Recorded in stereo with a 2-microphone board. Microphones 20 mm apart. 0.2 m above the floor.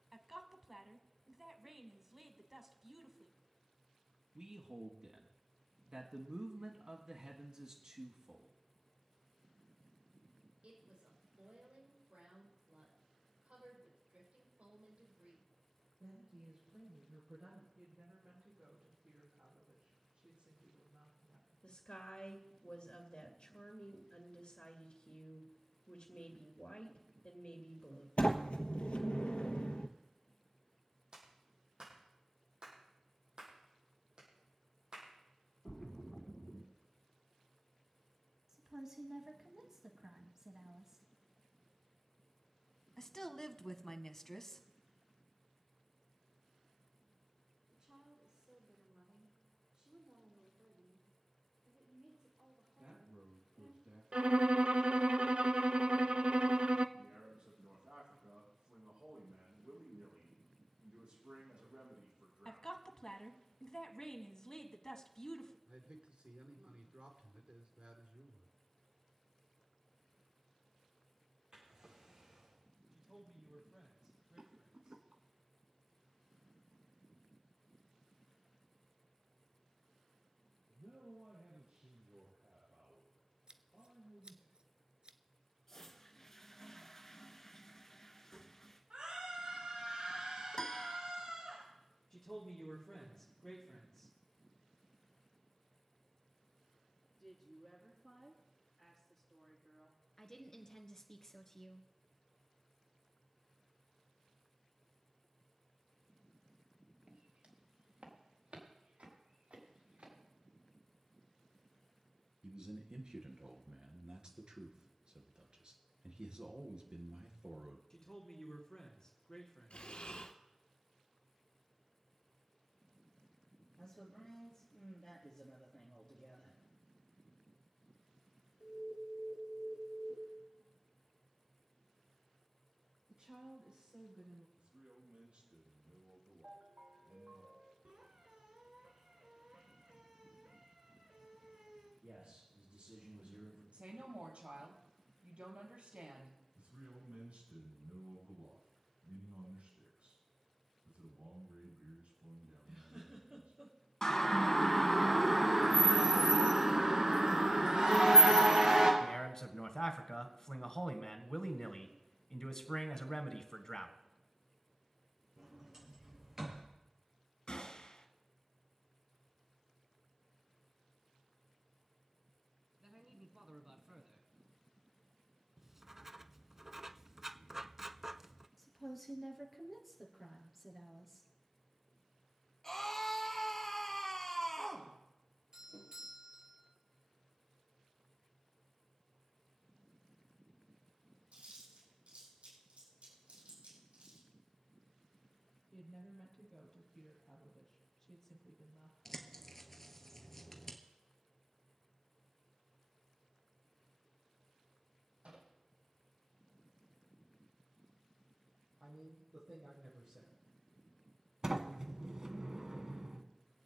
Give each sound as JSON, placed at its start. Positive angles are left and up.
{"t": 0.1, "sound": "a woman speaking", "side_deg": -10, "distance_m": 1.5}
{"t": 4.3, "sound": "a man speaking", "side_deg": -40, "distance_m": 1.3}
{"t": 10.6, "sound": "a woman speaking", "side_deg": -80, "distance_m": 6.0}
{"t": 16.0, "sound": "a woman speaking", "side_deg": -40, "distance_m": 6.5}
{"t": 17.8, "sound": "a woman speaking", "side_deg": -65, "distance_m": 8.5}
{"t": 21.6, "sound": "a woman speaking", "side_deg": 55, "distance_m": 2.0}
{"t": 28.2, "sound": "a sliding door", "side_deg": 75, "distance_m": 1.5}
{"t": 31.1, "sound": "a clap", "side_deg": -45, "distance_m": 6.0}
{"t": 35.6, "sound": "a splash", "side_deg": 35, "distance_m": 2.0}
{"t": 38.5, "sound": "a woman speaking", "side_deg": -25, "distance_m": 1.4}
{"t": 43.0, "sound": "a woman speaking", "side_deg": 25, "distance_m": 1.2}
{"t": 47.7, "sound": "a woman speaking", "side_deg": -40, "distance_m": 9.0}
{"t": 52.8, "sound": "a man speaking", "side_deg": -60, "distance_m": 4.0}
{"t": 54.1, "sound": "a violin", "side_deg": -65, "distance_m": 0.6}
{"t": 57.0, "sound": "a man speaking", "side_deg": -55, "distance_m": 9.0}
{"t": 62.5, "sound": "a woman speaking", "side_deg": 30, "distance_m": 1.6}
{"t": 65.7, "sound": "a man speaking", "side_deg": -60, "distance_m": 3.0}
{"t": 71.5, "sound": "a drawer", "side_deg": -45, "distance_m": 7.0}
{"t": 72.9, "sound": "a man speaking", "side_deg": -15, "distance_m": 5.5}
{"t": 74.4, "sound": "a rattle", "side_deg": -55, "distance_m": 1.3}
{"t": 80.7, "sound": "a man speaking", "side_deg": -80, "distance_m": 6.5}
{"t": 83.5, "sound": "scissors", "side_deg": -50, "distance_m": 0.7}
{"t": 85.7, "sound": "a toilet flushing", "side_deg": 20, "distance_m": 2.5}
{"t": 88.9, "sound": "a scream", "side_deg": -55, "distance_m": 9.0}
{"t": 90.5, "sound": "a piano", "side_deg": 25, "distance_m": 0.5}
{"t": 92.1, "sound": "a man speaking", "side_deg": 5, "distance_m": 4.5}
{"t": 97.2, "sound": "a woman speaking", "side_deg": 0, "distance_m": 7.0}
{"t": 100.2, "sound": "a woman speaking", "side_deg": 20, "distance_m": 2.5}
{"t": 107.1, "sound": "footsteps", "side_deg": -65, "distance_m": 2.5}
{"t": 112.4, "sound": "a man speaking", "side_deg": -45, "distance_m": 3.0}
{"t": 117.9, "sound": "a man speaking", "side_deg": 35, "distance_m": 2.5}
{"t": 119.7, "sound": "breathing", "side_deg": 65, "distance_m": 1.7}
{"t": 123.8, "sound": "a man speaking", "side_deg": 15, "distance_m": 4.0}
{"t": 128.6, "sound": "an alarm", "side_deg": -45, "distance_m": 3.0}
{"t": 133.1, "sound": "a woman speaking", "side_deg": -40, "distance_m": 8.0}
{"t": 134.6, "sound": "a man speaking", "side_deg": -65, "distance_m": 5.5}
{"t": 136.4, "sound": "a ringtone", "side_deg": -85, "distance_m": 4.5}
{"t": 137.8, "sound": "a squeak", "side_deg": -80, "distance_m": 4.5}
{"t": 142.0, "sound": "a man speaking", "side_deg": -70, "distance_m": 8.0}
{"t": 143.7, "sound": "a woman speaking", "side_deg": -75, "distance_m": 4.5}
{"t": 146.6, "sound": "a man speaking", "side_deg": -80, "distance_m": 9.0}
{"t": 152.7, "sound": "a giggle", "side_deg": -30, "distance_m": 5.5}
{"t": 154.0, "sound": "a siren", "side_deg": 30, "distance_m": 2.5}
{"t": 159.0, "sound": "a man speaking", "side_deg": 30, "distance_m": 1.9}
{"t": 165.4, "sound": "a sliding door", "side_deg": -20, "distance_m": 5.0}
{"t": 167.5, "sound": "a gunshot", "side_deg": 50, "distance_m": 2.0}
{"t": 172.8, "sound": "a man speaking", "side_deg": -25, "distance_m": 2.0}
{"t": 175.6, "sound": "writing", "side_deg": -15, "distance_m": 0.5}
{"t": 178.6, "sound": "a woman speaking", "side_deg": -5, "distance_m": 3.0}
{"t": 182.6, "sound": "a scream", "side_deg": 15, "distance_m": 3.5}
{"t": 185.5, "sound": "a doorbell", "side_deg": -35, "distance_m": 5.5}
{"t": 191.3, "sound": "chewing", "side_deg": -75, "distance_m": 6.5}
{"t": 195.7, "sound": "a woman speaking", "side_deg": 20, "distance_m": 6.0}
{"t": 199.1, "sound": "a bird", "side_deg": 15, "distance_m": 1.5}
{"t": 205.2, "sound": "a microwave", "side_deg": -80, "distance_m": 9.0}
{"t": 208.8, "sound": "a man speaking", "side_deg": -35, "distance_m": 5.5}
{"t": 211.4, "sound": "a sliding door", "side_deg": -30, "distance_m": 1.4}